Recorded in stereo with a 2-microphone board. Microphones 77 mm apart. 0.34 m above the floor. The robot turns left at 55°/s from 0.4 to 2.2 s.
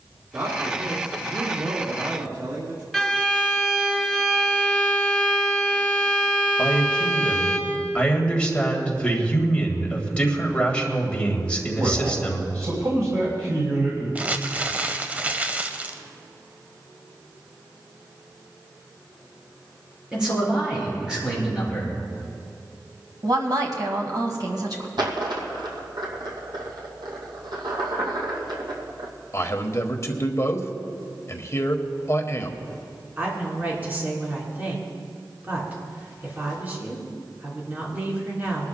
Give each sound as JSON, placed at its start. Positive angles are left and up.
{"t": 0.3, "sound": "a man speaking", "azimuth_deg": -30, "distance_m": 3.0}
{"t": 2.9, "sound": "a violin", "side_deg": 0, "distance_m": 1.6}
{"t": 6.6, "sound": "a man speaking", "side_deg": 15, "distance_m": 1.9}
{"t": 11.8, "sound": "a man speaking", "side_deg": -50, "distance_m": 2.5}
{"t": 14.2, "sound": "crumpling", "side_deg": -20, "distance_m": 0.7}
{"t": 20.1, "sound": "a man speaking", "side_deg": -10, "distance_m": 4.5}
{"t": 23.2, "sound": "a woman speaking", "side_deg": -60, "distance_m": 1.8}
{"t": 25.0, "sound": "a dropped coin", "side_deg": -75, "distance_m": 2.0}
{"t": 29.3, "sound": "a man speaking", "side_deg": 40, "distance_m": 1.1}
{"t": 33.2, "sound": "a woman speaking", "side_deg": -25, "distance_m": 4.0}